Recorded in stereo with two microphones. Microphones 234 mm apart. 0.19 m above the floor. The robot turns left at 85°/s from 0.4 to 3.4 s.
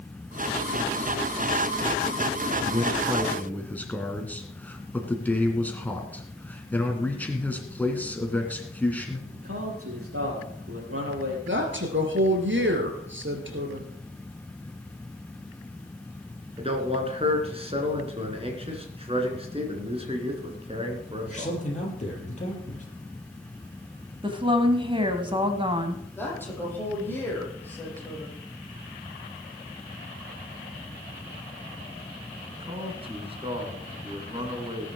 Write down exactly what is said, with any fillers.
went quietly with his guards, but the day was hot, and on reaching his place of execution, called to his dog, who had run away. That took a whole year, said Toto. I don't want her to settle into an anxious, drudging state and lose her youth with caring for us. There's something out there in the darkness. The flowing hair was all gone. That took a whole year, said Toto. Called to his dog, who had run away.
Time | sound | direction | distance
2.6 | a man speaking | 125° right | 2.5 m
9.3 | a man speaking | 75° right (ahead or behind) | 6 m
11.5 | a woman speaking | 55° right (ahead or behind) | 3 m
16.6 | a man speaking | 25° right (ahead or behind) | 3 m
21.2 | a man speaking | 30° left (ahead or behind) | 5 m
24.2 | a woman speaking | 20° right (ahead or behind) | 1.5 m
26.1 | a woman speaking | 10° left (ahead or behind) | 7 m
32.5 | a man speaking | 25° right (ahead or behind) | 2 m